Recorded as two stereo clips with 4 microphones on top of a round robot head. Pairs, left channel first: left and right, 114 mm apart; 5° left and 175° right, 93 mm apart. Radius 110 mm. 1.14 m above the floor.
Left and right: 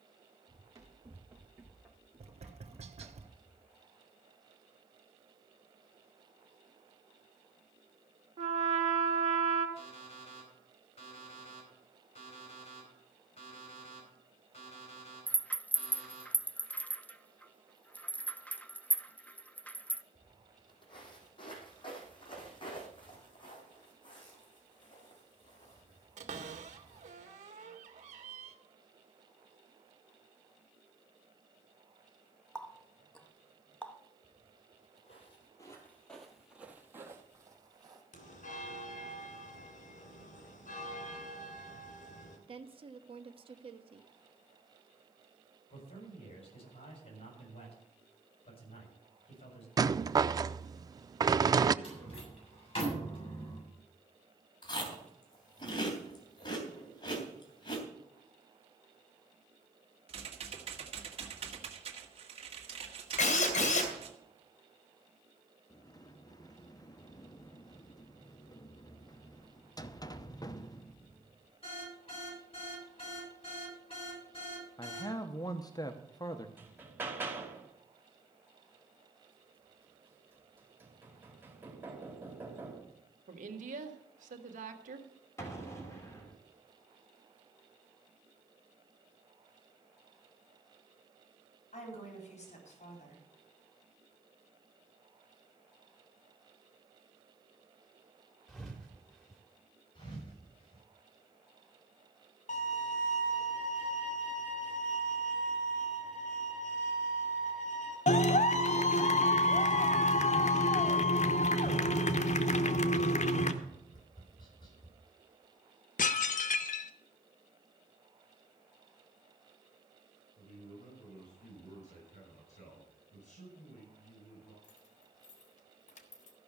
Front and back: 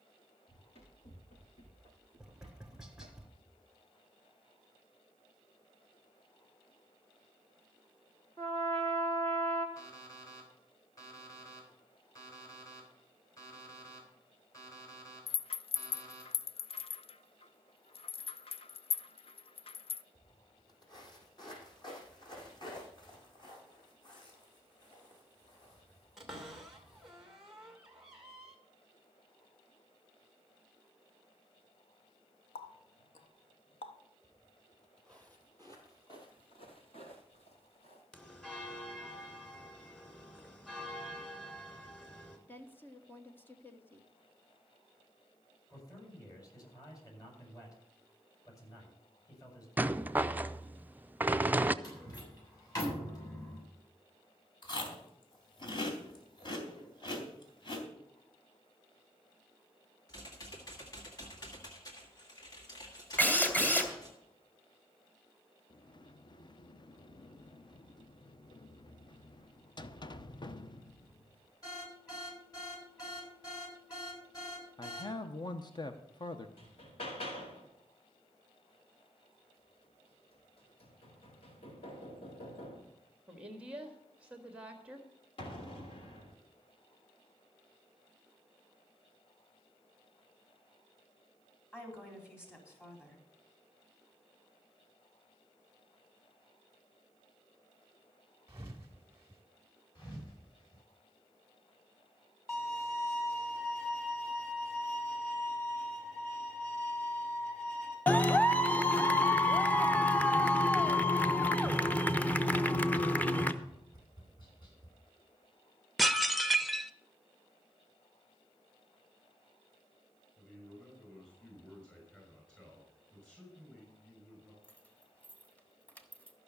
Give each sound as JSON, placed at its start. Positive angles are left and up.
{"t": 0.5, "sound": "running footsteps", "azimuth_deg": -30, "distance_m": 4.0}
{"t": 2.2, "sound": "tapping", "azimuth_deg": -95, "distance_m": 1.2}
{"t": 8.4, "sound": "a trumpet", "azimuth_deg": -65, "distance_m": 1.3}
{"t": 9.8, "sound": "an alarm clock", "azimuth_deg": 60, "distance_m": 4.5}
{"t": 15.3, "sound": "a rattle", "azimuth_deg": 10, "distance_m": 0.7}
{"t": 20.1, "sound": "footsteps", "azimuth_deg": 45, "distance_m": 3.0}
{"t": 26.2, "sound": "a cupboard door", "azimuth_deg": -90, "distance_m": 1.8}
{"t": 32.5, "sound": "a running tap", "azimuth_deg": 10, "distance_m": 0.7}
{"t": 34.2, "sound": "footsteps", "azimuth_deg": 95, "distance_m": 1.8}
{"t": 38.1, "sound": "a bell", "azimuth_deg": 85, "distance_m": 2.5}
{"t": 42.5, "sound": "a woman speaking", "azimuth_deg": -65, "distance_m": 1.1}
{"t": 45.7, "sound": "a man speaking", "azimuth_deg": 55, "distance_m": 6.5}
{"t": 49.8, "sound": "a rattle", "azimuth_deg": -120, "distance_m": 0.5}
{"t": 51.8, "sound": "a door slam", "azimuth_deg": 50, "distance_m": 7.5}
{"t": 54.6, "sound": "chewing", "azimuth_deg": 40, "distance_m": 3.0}
{"t": 60.1, "sound": "typing on a keyboard", "azimuth_deg": -55, "distance_m": 2.0}
{"t": 63.2, "sound": "a drill", "azimuth_deg": 75, "distance_m": 2.0}
{"t": 65.7, "sound": "a sliding door", "azimuth_deg": 35, "distance_m": 0.8}
{"t": 71.6, "sound": "an alarm", "azimuth_deg": 50, "distance_m": 8.5}
{"t": 74.8, "sound": "a man speaking", "azimuth_deg": 35, "distance_m": 0.9}
{"t": 76.6, "sound": "hammering", "azimuth_deg": -20, "distance_m": 2.5}
{"t": 83.3, "sound": "a woman speaking", "azimuth_deg": -95, "distance_m": 1.5}
{"t": 85.4, "sound": "an explosion", "azimuth_deg": 25, "distance_m": 3.0}
{"t": 91.7, "sound": "a woman speaking", "azimuth_deg": 70, "distance_m": 4.0}
{"t": 98.5, "sound": "a thud", "azimuth_deg": 180, "distance_m": 0.7}
{"t": 100.0, "sound": "a thud", "azimuth_deg": 45, "distance_m": 9.0}
{"t": 102.5, "sound": "a violin", "azimuth_deg": 75, "distance_m": 4.5}
{"t": 108.1, "sound": "a clap", "azimuth_deg": 75, "distance_m": 0.9}
{"t": 113.6, "sound": "tapping", "azimuth_deg": 40, "distance_m": 9.0}
{"t": 116.0, "sound": "dishes clattering", "azimuth_deg": 95, "distance_m": 0.7}
{"t": 120.4, "sound": "a man speaking", "azimuth_deg": 75, "distance_m": 5.5}
{"t": 124.6, "sound": "keys jangling", "azimuth_deg": 80, "distance_m": 1.5}